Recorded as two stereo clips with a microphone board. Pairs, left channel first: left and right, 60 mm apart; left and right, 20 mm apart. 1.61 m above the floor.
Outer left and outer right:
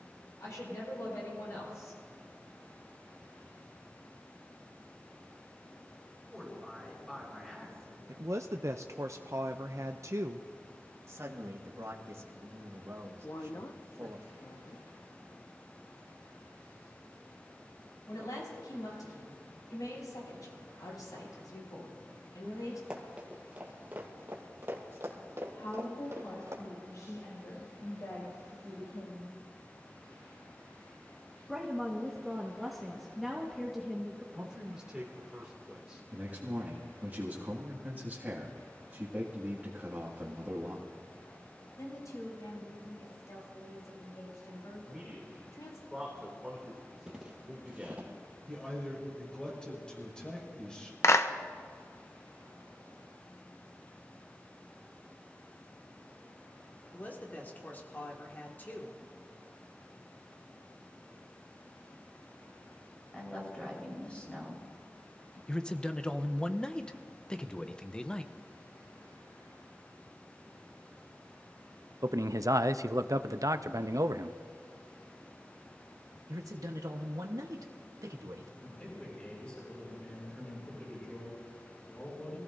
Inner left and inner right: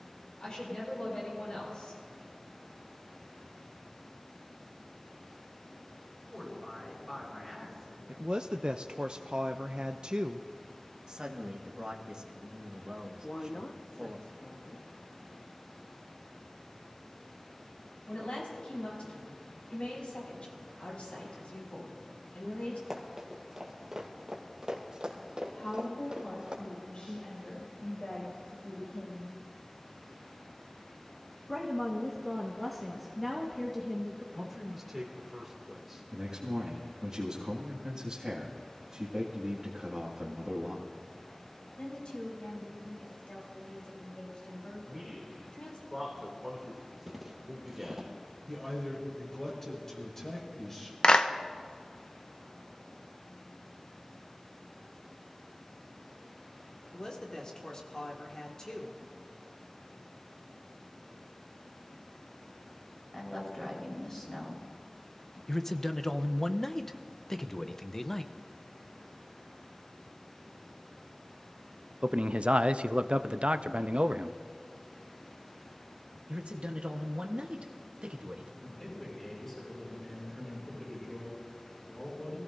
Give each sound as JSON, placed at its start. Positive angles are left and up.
{"t": 0.4, "sound": "a woman speaking", "side_deg": 60, "distance_m": 4.5}
{"t": 6.3, "sound": "a woman speaking", "side_deg": 10, "distance_m": 7.0}
{"t": 8.1, "sound": "a man speaking", "side_deg": -50, "distance_m": 0.5}
{"t": 11.1, "sound": "a man speaking", "side_deg": -45, "distance_m": 1.6}
{"t": 13.2, "sound": "a woman speaking", "side_deg": 55, "distance_m": 0.9}
{"t": 18.1, "sound": "a woman speaking", "side_deg": 90, "distance_m": 5.5}
{"t": 22.9, "sound": "running footsteps", "side_deg": -15, "distance_m": 2.0}
{"t": 25.6, "sound": "a woman speaking", "side_deg": 70, "distance_m": 3.5}
{"t": 31.5, "sound": "a woman speaking", "side_deg": 0, "distance_m": 1.4}
{"t": 34.3, "sound": "a man speaking", "side_deg": -10, "distance_m": 2.5}
{"t": 36.1, "sound": "a man speaking", "side_deg": -30, "distance_m": 1.9}
{"t": 41.8, "sound": "a woman speaking", "side_deg": 65, "distance_m": 4.5}
{"t": 44.9, "sound": "a man speaking", "side_deg": 0, "distance_m": 2.5}
{"t": 47.1, "sound": "footsteps", "side_deg": -10, "distance_m": 2.5}
{"t": 48.5, "sound": "a man speaking", "side_deg": 15, "distance_m": 4.5}
{"t": 51.0, "sound": "a clap", "side_deg": 50, "distance_m": 0.7}
{"t": 56.8, "sound": "a man speaking", "side_deg": 30, "distance_m": 2.0}
{"t": 63.1, "sound": "a woman speaking", "side_deg": 20, "distance_m": 4.5}
{"t": 65.5, "sound": "a man speaking", "side_deg": 15, "distance_m": 0.7}
{"t": 72.0, "sound": "a man speaking", "side_deg": -65, "distance_m": 0.6}
{"t": 76.3, "sound": "a man speaking", "side_deg": -75, "distance_m": 1.1}
{"t": 78.6, "sound": "a man speaking", "side_deg": 30, "distance_m": 5.5}